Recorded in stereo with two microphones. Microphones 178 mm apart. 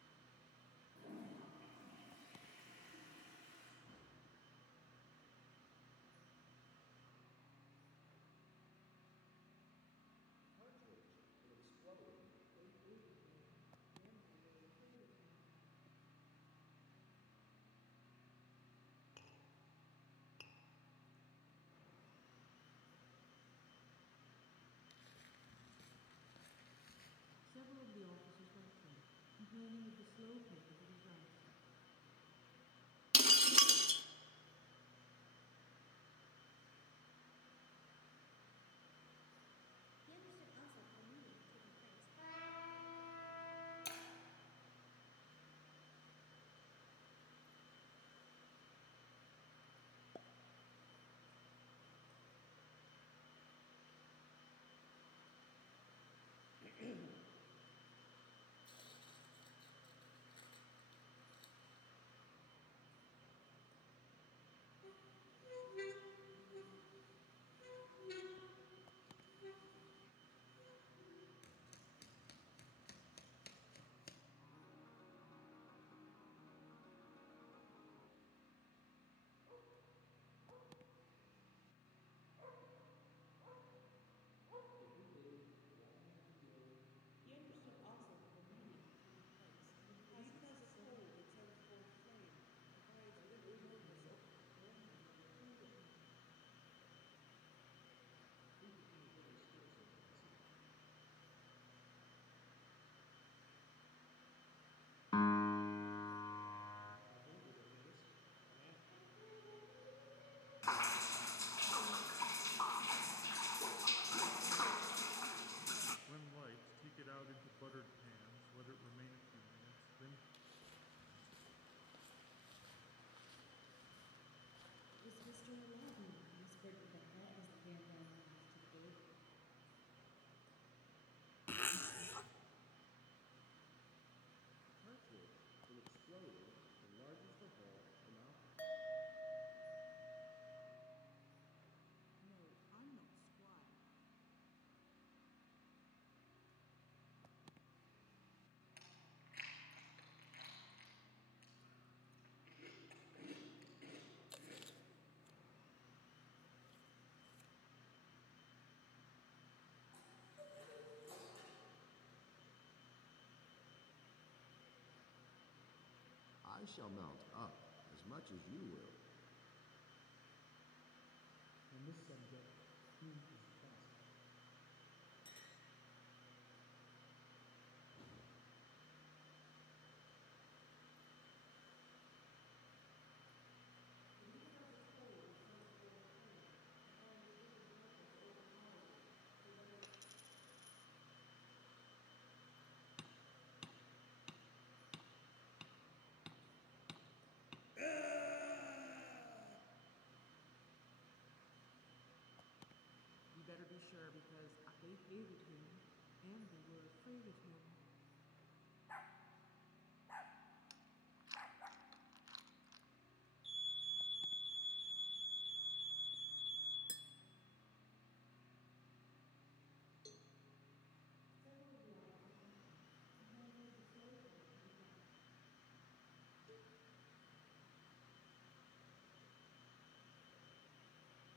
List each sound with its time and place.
0.9 s a toilet flushing: 50° right (ahead or behind), 9.5 m
3.8 s a whoosh: 15° left (ahead or behind), 6.5 m
10.4 s a man speaking: 35° right (ahead or behind), 6.5 m
12.6 s a woman speaking: 60° right (ahead or behind), 5.5 m
19.2 s a clink: 40° left (ahead or behind), 1.4 m
24.9 s footsteps: 90° left, 2.5 m; by 27.4 s 50° left (ahead or behind), 3 m
27.5 s a woman speaking: 25° right (ahead or behind), 1.5 m
33.1 s breaking glass: 40° right (ahead or behind), 0.5 m
40.1 s a woman speaking: 45° left (ahead or behind), 2.5 m
42.2 s a trumpet: 55° left (ahead or behind), 7.5 m
43.9 s breaking glass: 65° left (ahead or behind), 2.5 m
50.1 s a pop: 30° left (ahead or behind), 0.6 m
56.6 s a cough: 55° left (ahead or behind), 2.5 m
58.6 s tearing paper: 25° left (ahead or behind), 1.4 m
64.8 s a squeak: 65° left (ahead or behind), 2.0 m
71.4 s footsteps: 70° left (ahead or behind), 4 m; by 74.2 s 55° left (ahead or behind), 2 m
74.4 s a piano: 20° left (ahead or behind), 1.7 m
79.5 s a dog barking: 35° right (ahead or behind), 7.5 m
84.8 s a man speaking: 65° left (ahead or behind), 6.5 m
87.2 s a woman speaking: 40° left (ahead or behind), 5 m
90.1 s a woman speaking: 65° left (ahead or behind), 3.5 m
93.2 s a woman speaking: 30° right (ahead or behind), 5.5 m
98.6 s a man speaking: 55° left (ahead or behind), 5.5 m
105.1 s a piano: 25° left (ahead or behind), 1.0 m
107.1 s a man speaking: 55° left (ahead or behind), 3.5 m
108.9 s singing: 55° left (ahead or behind), 8.5 m
110.6 s dripping: 20° left (ahead or behind), 0.9 m
116.1 s a man speaking: 15° left (ahead or behind), 1.4 m
120.3 s footsteps: 35° right (ahead or behind), 4 m; by 125.9 s 20° right (ahead or behind), 7 m
124.9 s a woman speaking: 70° left (ahead or behind), 3.5 m
131.5 s a zipper: 10° left (ahead or behind), 0.7 m
134.7 s a man speaking: 15° right (ahead or behind), 1.6 m
138.6 s a bell: 10° left (ahead or behind), 1.9 m
142.2 s a woman speaking: 35° left (ahead or behind), 1.4 m
148.8 s chewing: 60° right (ahead or behind), 5 m
154.3 s chewing: 5° right (ahead or behind), 1.0 m
159.9 s a chime: 30° right (ahead or behind), 9.5 m
166.4 s a man speaking: 25° left (ahead or behind), 1.1 m
171.7 s a man speaking: 65° left (ahead or behind), 2 m
175.2 s a clink: 30° left (ahead or behind), 3 m
177.9 s a whoosh: 30° left (ahead or behind), 6.5 m
184.2 s a woman speaking: 75° left (ahead or behind), 5 m
189.8 s a dropped coin: 20° right (ahead or behind), 1.2 m
193.0 s hammering: 5° right (ahead or behind), 1.1 m
197.8 s a shout: 60° left (ahead or behind), 2 m
203.3 s a woman speaking: 15° left (ahead or behind), 1.4 m
204.8 s a woman speaking: 30° left (ahead or behind), 1.4 m
208.9 s a dog barking: 10° left (ahead or behind), 2.5 m
210.7 s chewing: 20° right (ahead or behind), 0.5 m
213.4 s a fire alarm: centre (ahead or behind), 2 m
216.9 s tapping: 5° right (ahead or behind), 0.7 m
220.1 s a cowbell: 20° left (ahead or behind), 1.7 m
221.4 s a woman speaking: 30° right (ahead or behind), 7 m
226.5 s a cowbell: 40° right (ahead or behind), 2 m